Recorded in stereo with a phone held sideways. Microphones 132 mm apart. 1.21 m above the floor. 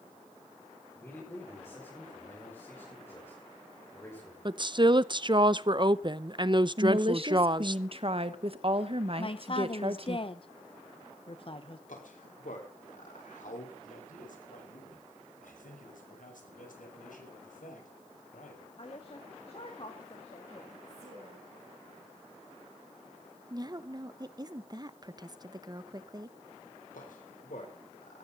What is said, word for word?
Immediately, the necessity for manual ceased to exist. The race was... But still its jaws were open, and those dreadful the jaws... Queen tried with all her might My to get Chartier. My father is dead, replied her. But, but, how... The idea is quite new. I think it is perhaps the best definition of the fact. Right. No, no, it isn't that, protested the girl quickly. But, but...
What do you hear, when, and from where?
0.9 s a man speaking: 20° left (ahead or behind), 5.5 m
4.5 s a woman speaking: 35° right (ahead or behind), 0.6 m
6.8 s a woman speaking: 45° right (ahead or behind), 1.2 m
9.2 s a man speaking: 40° left (ahead or behind), 1.1 m
11.9 s a man speaking: 75° left (ahead or behind), 4.5 m
13.8 s a man speaking: 85° left, 5.5 m
18.8 s a woman speaking: 45° left (ahead or behind), 2.0 m
20.9 s a woman speaking: 55° right (ahead or behind), 7.5 m
23.5 s a woman speaking: 30° right (ahead or behind), 0.9 m
26.9 s a man speaking: 85° left, 3.5 m